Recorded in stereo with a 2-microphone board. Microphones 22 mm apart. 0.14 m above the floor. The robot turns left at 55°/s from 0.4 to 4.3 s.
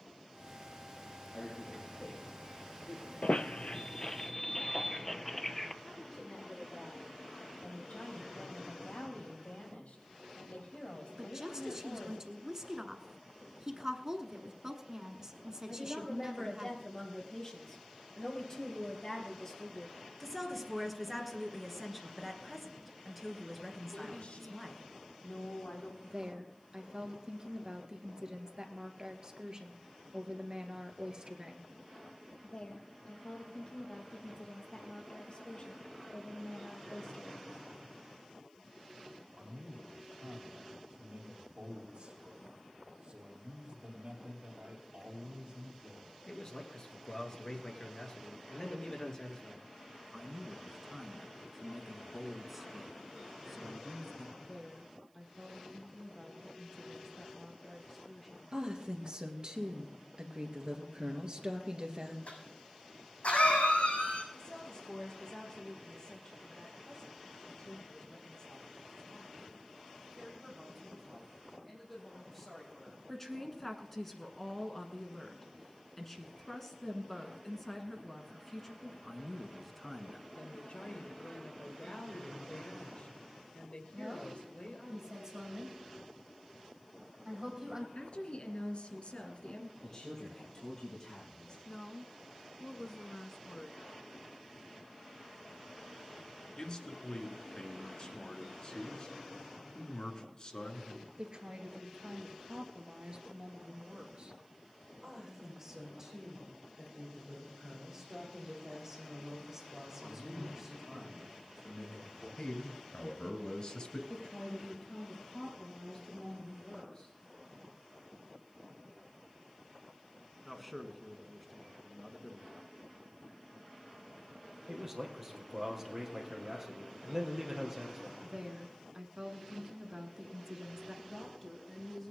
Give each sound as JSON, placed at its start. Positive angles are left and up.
{"t": 1.3, "sound": "a man speaking", "side_deg": 25, "distance_m": 8.0}
{"t": 3.2, "sound": "a squeak", "side_deg": 65, "distance_m": 0.7}
{"t": 5.8, "sound": "a woman speaking", "side_deg": 25, "distance_m": 7.0}
{"t": 7.6, "sound": "a woman speaking", "side_deg": 70, "distance_m": 5.0}
{"t": 11.2, "sound": "a woman speaking", "side_deg": -25, "distance_m": 1.2}
{"t": 15.7, "sound": "a woman speaking", "side_deg": 25, "distance_m": 3.5}
{"t": 20.2, "sound": "a woman speaking", "side_deg": 0, "distance_m": 2.5}
{"t": 23.9, "sound": "a woman speaking", "side_deg": 70, "distance_m": 4.0}
{"t": 26.0, "sound": "a woman speaking", "side_deg": -35, "distance_m": 2.5}
{"t": 32.4, "sound": "a woman speaking", "side_deg": 40, "distance_m": 4.0}
{"t": 39.3, "sound": "a man speaking", "side_deg": -60, "distance_m": 3.0}
{"t": 46.3, "sound": "a man speaking", "side_deg": 35, "distance_m": 2.0}
{"t": 50.1, "sound": "a man speaking", "side_deg": -5, "distance_m": 1.2}
{"t": 54.4, "sound": "a woman speaking", "side_deg": 5, "distance_m": 4.0}
{"t": 58.5, "sound": "a woman speaking", "side_deg": -40, "distance_m": 2.5}
{"t": 62.3, "sound": "a cough", "side_deg": 80, "distance_m": 6.5}
{"t": 64.3, "sound": "a woman speaking", "side_deg": 40, "distance_m": 3.5}
{"t": 70.0, "sound": "a man speaking", "side_deg": 5, "distance_m": 5.5}
{"t": 73.1, "sound": "a woman speaking", "side_deg": 10, "distance_m": 1.4}
{"t": 79.0, "sound": "a man speaking", "side_deg": 5, "distance_m": 1.1}
{"t": 80.4, "sound": "a woman speaking", "side_deg": 55, "distance_m": 2.5}
{"t": 83.9, "sound": "a woman speaking", "side_deg": -30, "distance_m": 6.0}
{"t": 88.0, "sound": "a woman speaking", "side_deg": 55, "distance_m": 2.5}
{"t": 89.8, "sound": "a woman speaking", "side_deg": 30, "distance_m": 4.0}
{"t": 91.7, "sound": "a woman speaking", "side_deg": 25, "distance_m": 1.1}
{"t": 96.6, "sound": "a man speaking", "side_deg": 40, "distance_m": 1.8}
{"t": 101.2, "sound": "a woman speaking", "side_deg": -50, "distance_m": 2.0}
{"t": 105.0, "sound": "a woman speaking", "side_deg": -20, "distance_m": 8.0}
{"t": 110.0, "sound": "a man speaking", "side_deg": -15, "distance_m": 7.0}
{"t": 112.4, "sound": "a man speaking", "side_deg": 40, "distance_m": 1.9}
{"t": 114.1, "sound": "a woman speaking", "side_deg": 30, "distance_m": 4.5}
{"t": 120.5, "sound": "a man speaking", "side_deg": 0, "distance_m": 1.0}
{"t": 124.7, "sound": "a man speaking", "side_deg": -15, "distance_m": 3.5}
{"t": 128.2, "sound": "a woman speaking", "side_deg": -35, "distance_m": 1.6}
{"t": 131.1, "sound": "a woman speaking", "side_deg": 10, "distance_m": 5.0}